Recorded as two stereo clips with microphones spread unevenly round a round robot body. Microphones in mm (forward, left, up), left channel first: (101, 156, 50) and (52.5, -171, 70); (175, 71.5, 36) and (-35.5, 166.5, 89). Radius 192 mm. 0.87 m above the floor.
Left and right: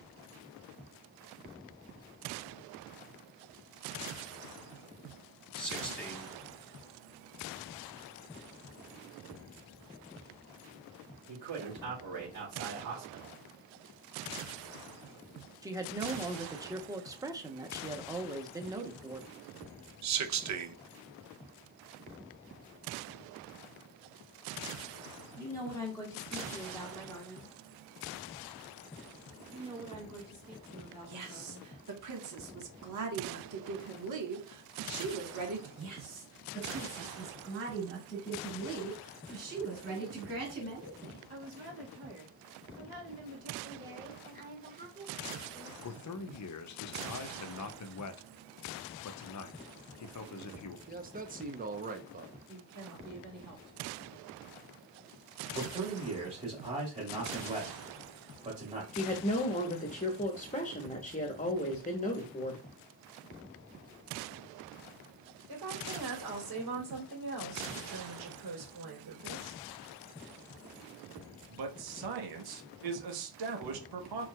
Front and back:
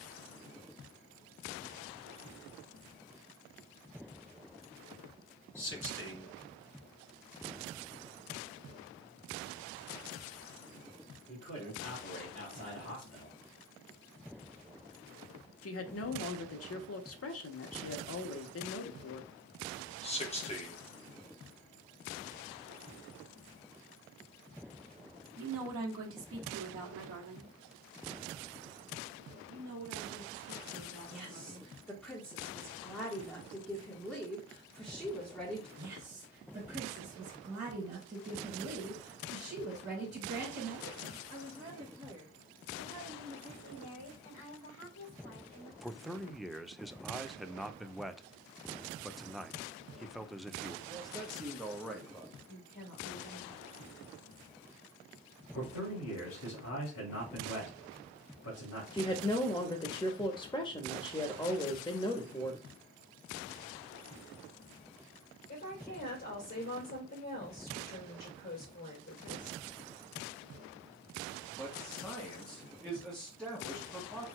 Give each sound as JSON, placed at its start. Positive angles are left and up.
{"t": 5.5, "sound": "a man speaking", "azimuth_deg": -5, "distance_m": 1.7}
{"t": 11.3, "sound": "a man speaking", "azimuth_deg": -85, "distance_m": 2.5}
{"t": 15.6, "sound": "a woman speaking", "azimuth_deg": -15, "distance_m": 1.0}
{"t": 20.0, "sound": "a man speaking", "azimuth_deg": -70, "distance_m": 0.8}
{"t": 25.4, "sound": "a woman speaking", "azimuth_deg": 155, "distance_m": 1.3}
{"t": 29.5, "sound": "a woman speaking", "azimuth_deg": -170, "distance_m": 1.3}
{"t": 31.1, "sound": "a woman speaking", "azimuth_deg": -100, "distance_m": 1.3}
{"t": 35.8, "sound": "a woman speaking", "azimuth_deg": -160, "distance_m": 2.5}
{"t": 41.3, "sound": "a woman speaking", "azimuth_deg": -120, "distance_m": 1.8}
{"t": 43.6, "sound": "a woman speaking", "azimuth_deg": -40, "distance_m": 2.5}
{"t": 45.8, "sound": "a man speaking", "azimuth_deg": 55, "distance_m": 0.7}
{"t": 50.9, "sound": "a man speaking", "azimuth_deg": -75, "distance_m": 0.8}
{"t": 52.5, "sound": "a woman speaking", "azimuth_deg": -75, "distance_m": 3.0}
{"t": 55.5, "sound": "a man speaking", "azimuth_deg": -25, "distance_m": 2.0}
{"t": 58.9, "sound": "a woman speaking", "azimuth_deg": 25, "distance_m": 1.0}
{"t": 65.5, "sound": "a woman speaking", "azimuth_deg": -80, "distance_m": 3.0}
{"t": 71.5, "sound": "a man speaking", "azimuth_deg": -105, "distance_m": 1.1}